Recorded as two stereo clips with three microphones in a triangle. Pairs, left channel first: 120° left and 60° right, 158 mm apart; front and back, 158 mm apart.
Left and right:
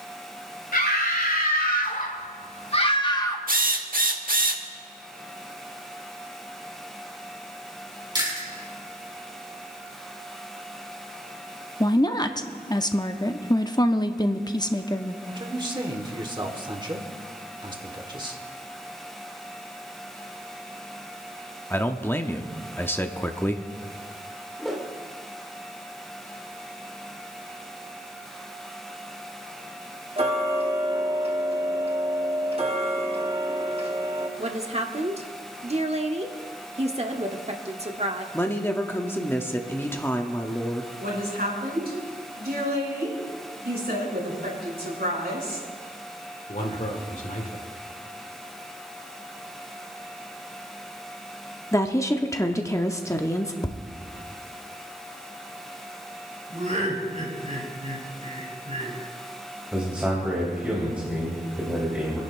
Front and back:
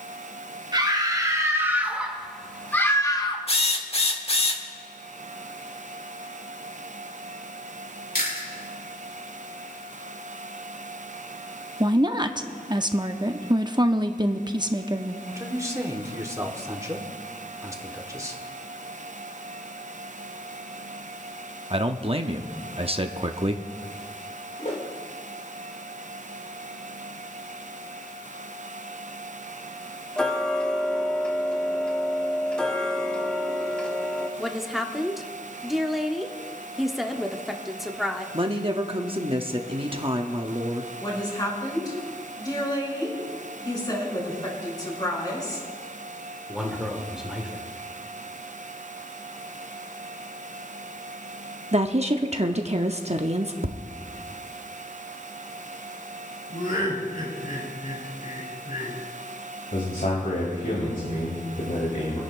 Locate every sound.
0.7 s a scream: 120° left, 2 m; by 3.4 s 55° left, 1.3 m
3.5 s a drill: 45° right, 1.2 m
8.2 s chewing: straight ahead, 5.5 m
11.8 s a woman speaking: 150° left, 0.7 m
15.3 s a man speaking: 115° right, 1.7 m
21.7 s a man speaking: 175° right, 0.7 m
24.6 s a whoosh: 30° left, 2.5 m
30.2 s ticking: 80° right, 1.4 m
34.4 s a woman speaking: 90° right, 1.1 m
38.3 s a woman speaking: 175° right, 1.0 m
41.0 s a woman speaking: 65° right, 6 m
46.5 s a man speaking: 95° left, 2 m
51.7 s a woman speaking: straight behind, 0.8 m
53.6 s tapping: 175° right, 0.7 m
56.5 s laughter: 25° right, 6.5 m
59.7 s a man speaking: 20° left, 3.5 m